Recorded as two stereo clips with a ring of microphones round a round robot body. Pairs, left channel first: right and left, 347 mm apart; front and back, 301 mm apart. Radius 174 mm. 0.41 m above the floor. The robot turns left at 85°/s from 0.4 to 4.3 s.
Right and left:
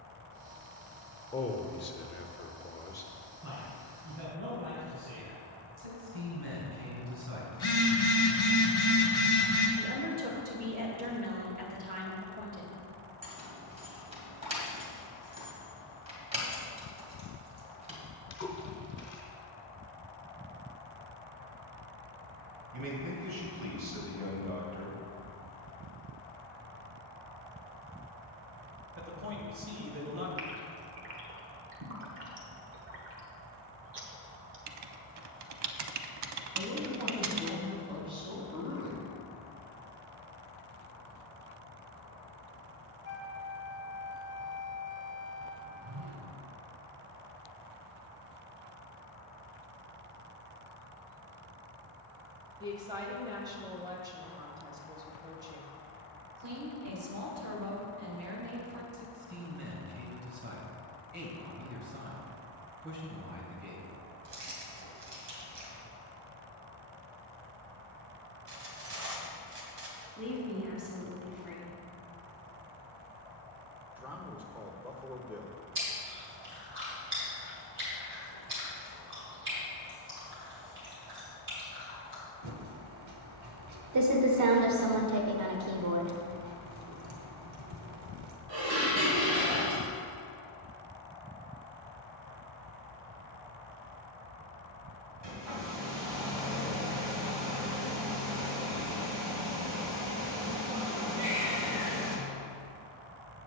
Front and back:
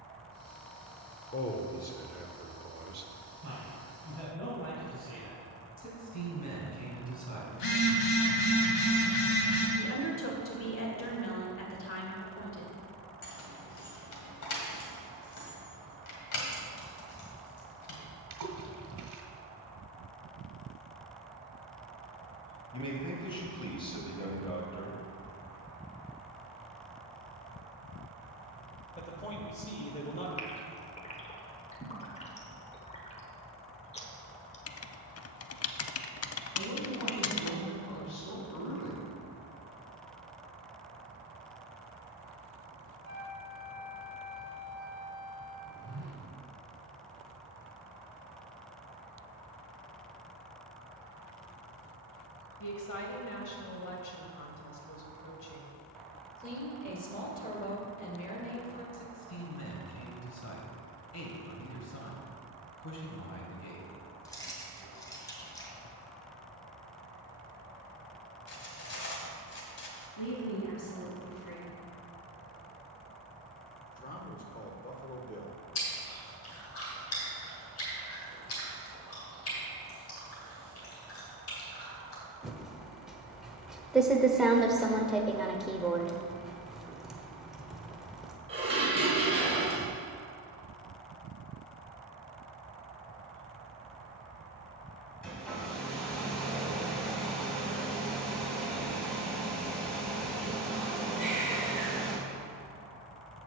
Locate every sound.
1.3 s a man speaking: 25° right, 0.8 m; by 3.1 s 175° right, 0.8 m
3.4 s a man speaking: 150° left, 3 m; by 5.4 s 75° left, 3 m
5.8 s a man speaking: 65° left, 3.5 m
7.5 s a phone buzzing: 15° right, 1.8 m
9.8 s a woman speaking: 30° left, 1.9 m
13.2 s keys jangling: 20° left, 1.8 m
18.3 s a splash: 150° right, 1.9 m
22.7 s a man speaking: 70° left, 3 m
29.0 s a man speaking: 55° left, 1.8 m
30.4 s a gasp: 60° left, 1.2 m
34.7 s writing: 45° left, 0.5 m
36.5 s a man speaking: 15° left, 2.5 m
43.0 s a flute: 155° right, 1.6 m
45.6 s a whoosh: 120° left, 0.9 m
52.6 s a woman speaking: 10° left, 1.8 m
56.4 s a woman speaking: 55° left, 2.0 m
58.9 s a man speaking: 30° left, 2 m
64.2 s keys jangling: 80° left, 1.9 m
68.5 s cutlery clinking: 40° left, 1.6 m
70.2 s a woman speaking: straight ahead, 2.5 m
73.9 s a man speaking: 10° left, 1.0 m
75.8 s chewing: 35° left, 3.5 m
82.4 s typing on a keyboard: 95° left, 1.0 m
88.5 s dishes clattering: 110° left, 3.5 m
95.2 s a hair dryer: 85° left, 3 m
101.2 s a baby crying: 115° left, 3 m